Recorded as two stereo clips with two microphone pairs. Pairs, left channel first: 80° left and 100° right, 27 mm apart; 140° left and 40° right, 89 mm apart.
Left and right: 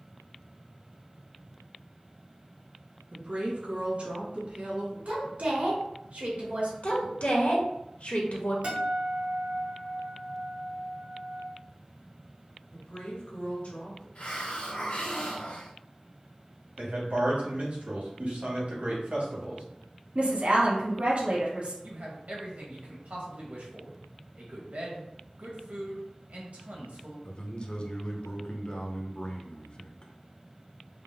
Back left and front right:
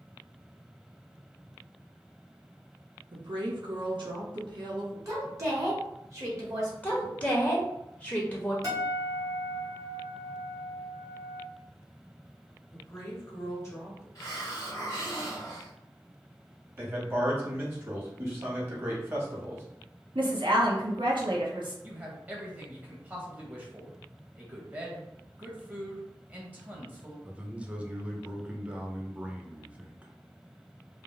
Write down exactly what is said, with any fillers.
The brave girl dropped the pail of... Don't, Dad! Shrieked a voice. Don't, Dad! Shrieked a voice. The brave girl dropped... They had bards and minstrels who sung at the great festivals. Missus Allen congratulated her. You have everything you can possibly wish for. A good bed, good food, and tons full... Evans has nearly broken down in brain, we think.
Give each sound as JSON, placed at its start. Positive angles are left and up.
{"t": 3.1, "sound": "a woman speaking", "azimuth_deg": -70, "distance_m": 2.0}
{"t": 5.0, "sound": "a woman speaking", "azimuth_deg": -95, "distance_m": 2.0}
{"t": 6.8, "sound": "a woman speaking", "azimuth_deg": 70, "distance_m": 1.4}
{"t": 8.6, "sound": "a guitar", "azimuth_deg": -85, "distance_m": 1.7}
{"t": 12.7, "sound": "a woman speaking", "azimuth_deg": 85, "distance_m": 1.7}
{"t": 14.2, "sound": "a hiss", "azimuth_deg": 90, "distance_m": 1.5}
{"t": 16.8, "sound": "a man speaking", "azimuth_deg": -105, "distance_m": 1.9}
{"t": 20.1, "sound": "a woman speaking", "azimuth_deg": -65, "distance_m": 1.9}
{"t": 21.8, "sound": "a man speaking", "azimuth_deg": -115, "distance_m": 1.4}
{"t": 27.2, "sound": "a man speaking", "azimuth_deg": 35, "distance_m": 0.7}